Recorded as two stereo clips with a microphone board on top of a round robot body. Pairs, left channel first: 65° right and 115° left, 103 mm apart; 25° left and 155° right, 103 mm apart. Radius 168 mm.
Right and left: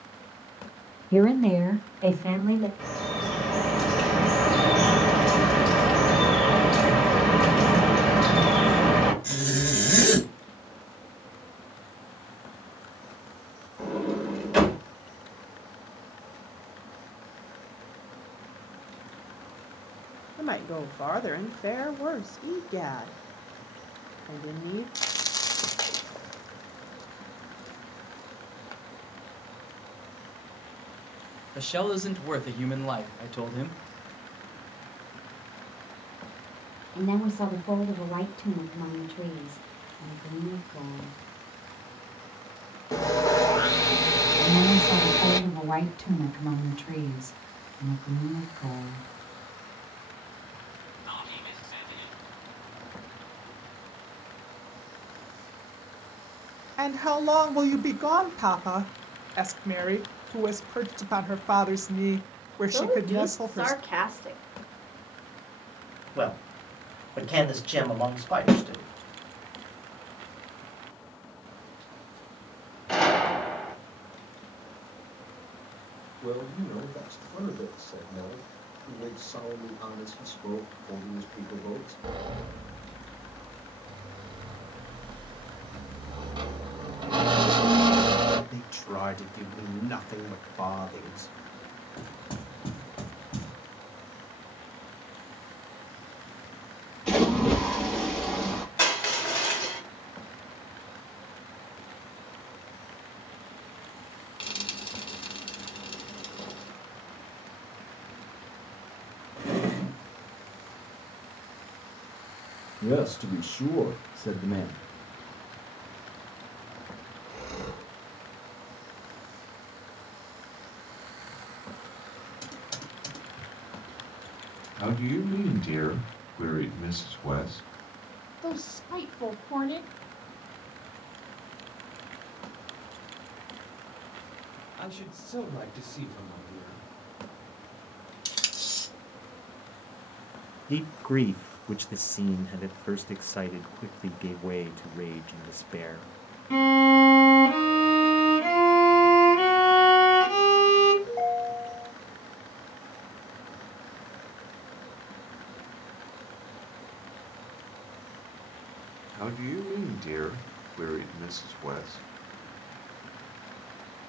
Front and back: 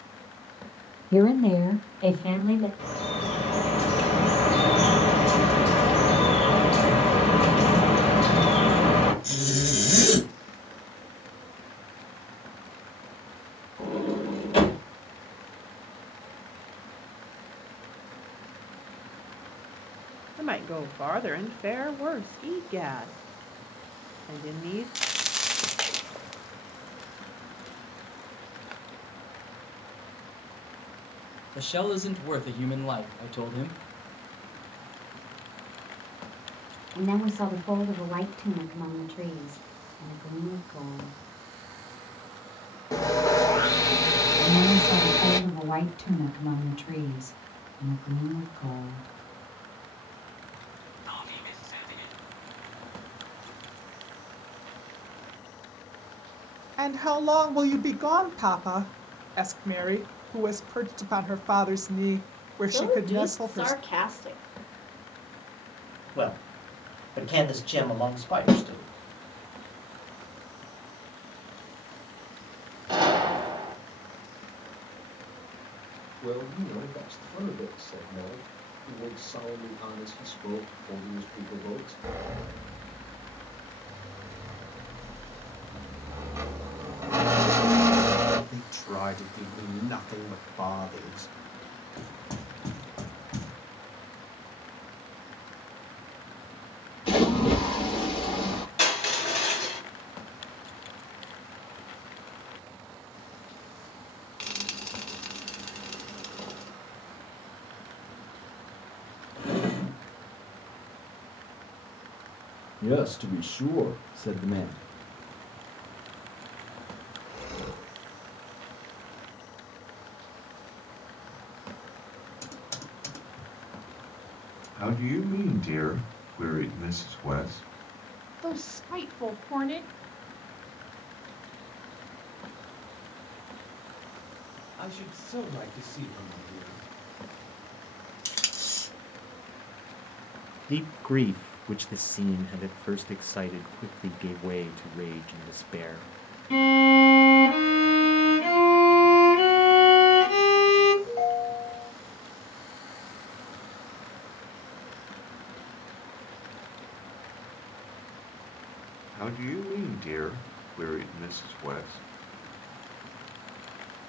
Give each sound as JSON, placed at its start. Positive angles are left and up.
{"t": 1.1, "sound": "a woman speaking", "azimuth_deg": -15, "distance_m": 0.6}
{"t": 2.8, "sound": "dripping", "azimuth_deg": 15, "distance_m": 1.8}
{"t": 9.2, "sound": "a zipper", "azimuth_deg": 5, "distance_m": 2.0}
{"t": 13.8, "sound": "a sliding door", "azimuth_deg": 25, "distance_m": 1.8}
{"t": 20.4, "sound": "a woman speaking", "azimuth_deg": -95, "distance_m": 0.7}
{"t": 24.9, "sound": "a crack", "azimuth_deg": -75, "distance_m": 0.6}
{"t": 31.6, "sound": "a man speaking", "azimuth_deg": 15, "distance_m": 1.0}
{"t": 37.0, "sound": "a woman speaking", "azimuth_deg": -60, "distance_m": 1.3}
{"t": 42.9, "sound": "sawing", "azimuth_deg": -20, "distance_m": 0.8}
{"t": 44.4, "sound": "a woman speaking", "azimuth_deg": 15, "distance_m": 1.9}
{"t": 51.0, "sound": "whispering", "azimuth_deg": -30, "distance_m": 1.1}
{"t": 56.8, "sound": "a woman speaking", "azimuth_deg": 160, "distance_m": 0.6}
{"t": 62.7, "sound": "a woman speaking", "azimuth_deg": 40, "distance_m": 1.2}
{"t": 66.2, "sound": "a man speaking", "azimuth_deg": 35, "distance_m": 1.7}
{"t": 68.5, "sound": "a snare drum", "azimuth_deg": 30, "distance_m": 1.4}
{"t": 72.9, "sound": "a gunshot", "azimuth_deg": -150, "distance_m": 1.1}
{"t": 76.2, "sound": "a man speaking", "azimuth_deg": -5, "distance_m": 1.9}
{"t": 82.0, "sound": "a sliding door", "azimuth_deg": 140, "distance_m": 0.8}
{"t": 88.5, "sound": "a man speaking", "azimuth_deg": -20, "distance_m": 1.1}
{"t": 92.0, "sound": "knocking", "azimuth_deg": -30, "distance_m": 1.5}
{"t": 97.1, "sound": "a splash", "azimuth_deg": 15, "distance_m": 1.5}
{"t": 98.8, "sound": "crushing", "azimuth_deg": 5, "distance_m": 1.9}
{"t": 104.4, "sound": "frying", "azimuth_deg": -55, "distance_m": 1.3}
{"t": 109.4, "sound": "a drawer", "azimuth_deg": 55, "distance_m": 1.5}
{"t": 112.8, "sound": "a man speaking", "azimuth_deg": -10, "distance_m": 0.9}
{"t": 117.2, "sound": "breathing", "azimuth_deg": -5, "distance_m": 1.4}
{"t": 122.4, "sound": "typing on a keyboard", "azimuth_deg": -35, "distance_m": 1.3}
{"t": 124.8, "sound": "a man speaking", "azimuth_deg": -35, "distance_m": 1.7}
{"t": 128.4, "sound": "a woman speaking", "azimuth_deg": -55, "distance_m": 1.0}
{"t": 134.8, "sound": "a man speaking", "azimuth_deg": -30, "distance_m": 1.7}
{"t": 138.2, "sound": "tape being pulled", "azimuth_deg": -35, "distance_m": 1.3}
{"t": 140.7, "sound": "a man speaking", "azimuth_deg": -25, "distance_m": 0.6}
{"t": 146.5, "sound": "a violin", "azimuth_deg": 0, "distance_m": 0.9}
{"t": 151.0, "sound": "a ringtone", "azimuth_deg": 10, "distance_m": 1.9}
{"t": 159.2, "sound": "a man speaking", "azimuth_deg": 85, "distance_m": 0.9}